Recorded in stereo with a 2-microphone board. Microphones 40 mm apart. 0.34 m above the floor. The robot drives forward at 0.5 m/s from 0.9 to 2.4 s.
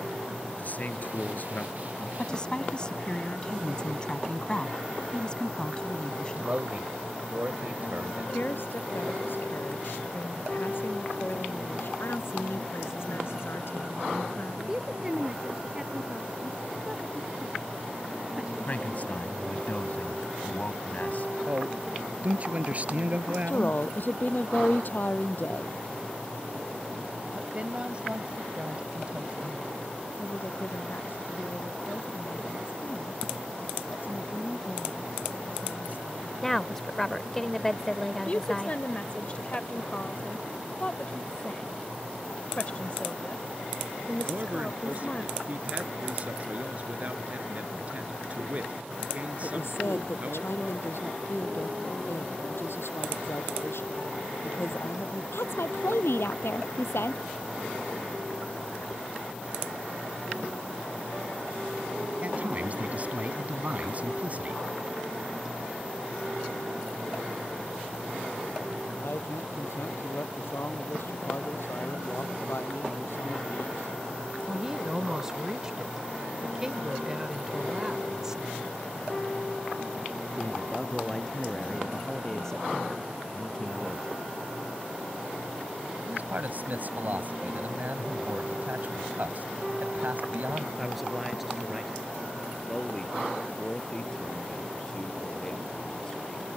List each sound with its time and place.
0.6 s a man speaking: 40° left (ahead or behind); by 2.1 s 45° left (ahead or behind)
2.2 s a woman speaking: 25° left (ahead or behind); by 6.5 s 20° left (ahead or behind)
6.4 s a man speaking: 40° right (ahead or behind)
8.3 s a woman speaking: 60° left (ahead or behind)
12.0 s a woman speaking: 75° left (ahead or behind)
14.6 s a woman speaking: 15° right (ahead or behind)
18.7 s a man speaking: 40° left (ahead or behind)
21.5 s a man speaking: 35° right (ahead or behind)
23.3 s a woman speaking: 45° left (ahead or behind)
27.3 s a woman speaking: 30° right (ahead or behind)
30.2 s a woman speaking: 55° left (ahead or behind)
36.4 s a woman speaking: 10° left (ahead or behind)
38.2 s a woman speaking: 35° left (ahead or behind)
44.2 s a man speaking: 35° right (ahead or behind)
49.4 s a woman speaking: 70° left (ahead or behind)
55.3 s a woman speaking: 75° left (ahead or behind)
62.2 s a man speaking: 40° right (ahead or behind)
69.0 s a man speaking: 75° left (ahead or behind)
74.5 s a woman speaking: 15° right (ahead or behind)
80.4 s a man speaking: 15° left (ahead or behind)
86.0 s a man speaking: 50° right (ahead or behind)
90.8 s a man speaking: 5° right (ahead or behind)
92.7 s a man speaking: 20° left (ahead or behind)